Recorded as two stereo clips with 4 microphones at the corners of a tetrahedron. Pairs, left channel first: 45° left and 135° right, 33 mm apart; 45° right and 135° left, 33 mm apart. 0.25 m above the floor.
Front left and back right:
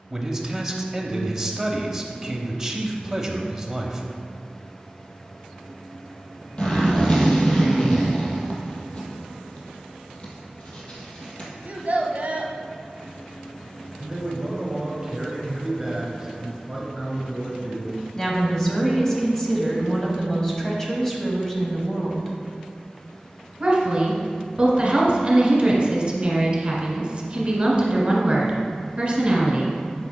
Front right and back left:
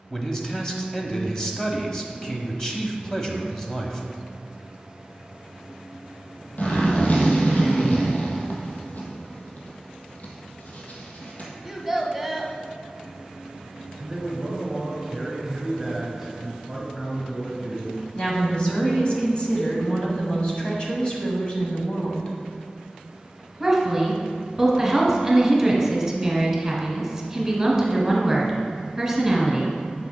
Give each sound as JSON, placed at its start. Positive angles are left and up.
{"t": 0.1, "sound": "a man speaking", "azimuth_deg": -75, "distance_m": 0.9}
{"t": 6.6, "sound": "a zipper", "azimuth_deg": -10, "distance_m": 1.6}
{"t": 11.6, "sound": "a child speaking", "azimuth_deg": -145, "distance_m": 1.0}
{"t": 14.0, "sound": "a man speaking", "azimuth_deg": 180, "distance_m": 1.5}
{"t": 18.1, "sound": "a woman speaking", "azimuth_deg": -15, "distance_m": 1.4}
{"t": 23.6, "sound": "a woman speaking", "azimuth_deg": -150, "distance_m": 1.6}